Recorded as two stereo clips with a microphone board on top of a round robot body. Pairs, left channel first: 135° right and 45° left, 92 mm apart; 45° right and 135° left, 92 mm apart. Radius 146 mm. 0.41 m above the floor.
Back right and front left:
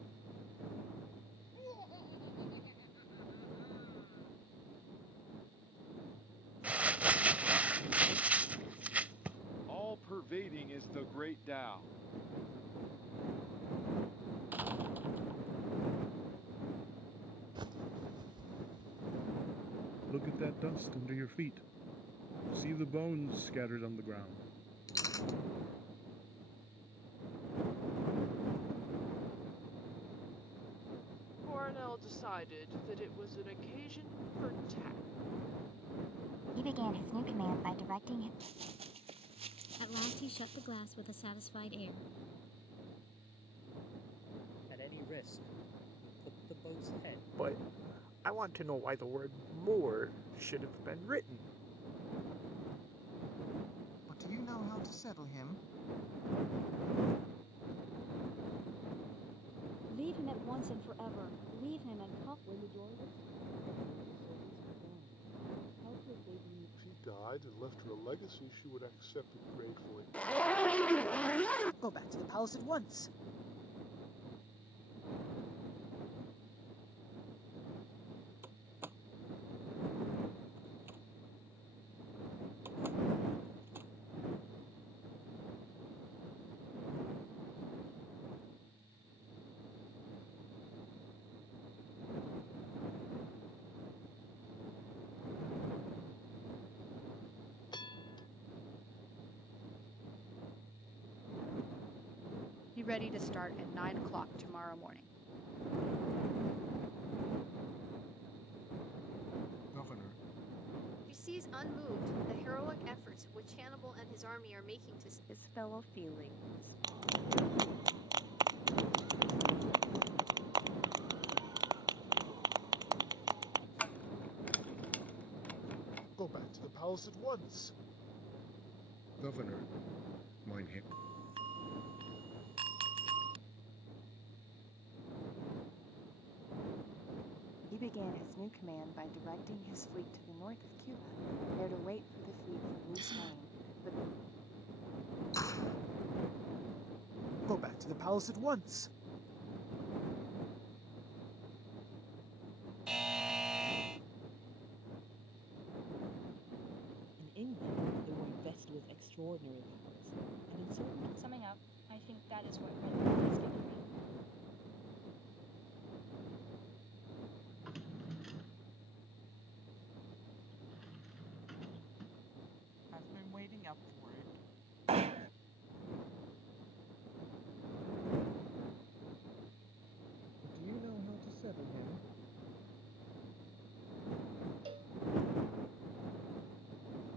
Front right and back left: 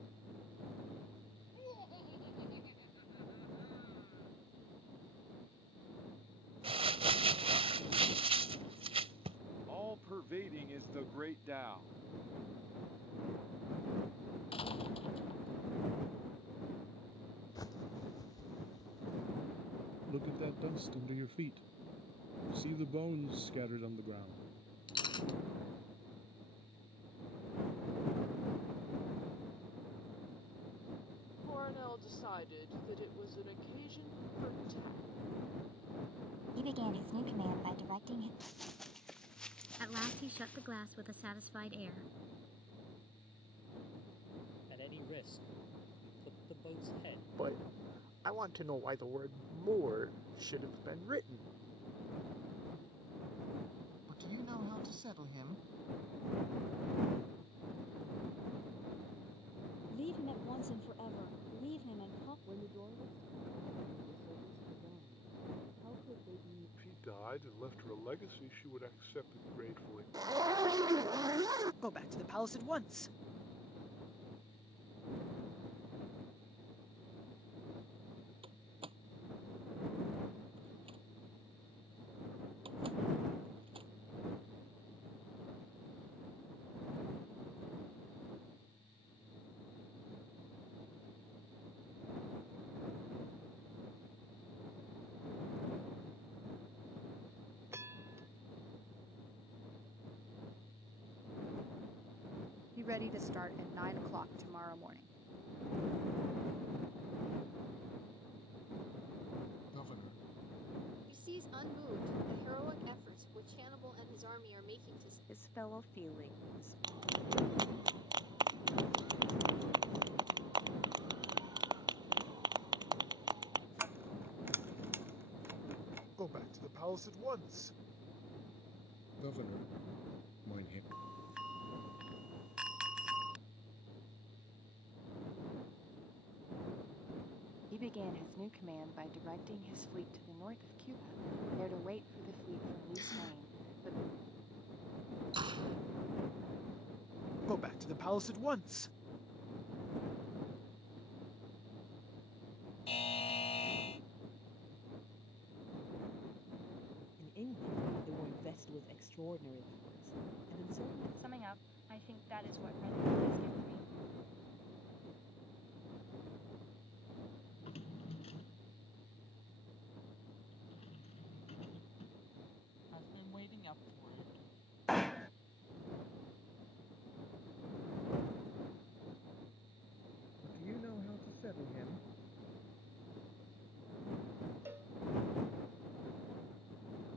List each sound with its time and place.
1.6 s laughter: 85° right; by 4.3 s 90° right
6.6 s crumpling: 120° left
9.7 s a man speaking: 170° left
14.5 s a door slam: 25° right
17.6 s a bird: 5° left
20.1 s a man speaking: 115° left
24.9 s a camera shutter: 80° right
31.5 s a woman speaking: 55° right
36.6 s a woman speaking: 120° left
38.4 s running footsteps: 45° left; by 40.8 s 30° left
39.8 s a woman speaking: 150° right
44.7 s a man speaking: 80° right
47.4 s a man speaking: 100° left
54.1 s a man speaking: 170° left
59.9 s a woman speaking: 35° right
62.5 s a woman speaking: 75° left
66.8 s a man speaking: 110° right
70.1 s a zipper: 155° left
71.8 s a man speaking: 125° right
78.4 s a door slam: 110° left
97.7 s a bell: 165° right
102.8 s a woman speaking: 145° left
109.7 s a man speaking: 70° right
111.1 s a woman speaking: 125° left
115.3 s a woman speaking: 85° right
116.8 s a clap: 90° left
123.8 s keys jangling: 170° left
126.2 s a man speaking: 170° right
129.2 s a man speaking: 55° right
130.9 s a doorbell: 55° left
137.7 s a woman speaking: 160° right
142.9 s a gasp: 10° left
145.3 s a gunshot: 170° left
147.5 s a man speaking: 35° left
152.9 s a buzzer: 40° right
157.2 s a woman speaking: 20° left
161.2 s a woman speaking: 60° left
167.5 s a drawer: 40° right
172.9 s a woman speaking: 15° right
174.9 s hammering: 45° left
180.4 s a man speaking: 25° left
184.7 s a cowbell: 70° left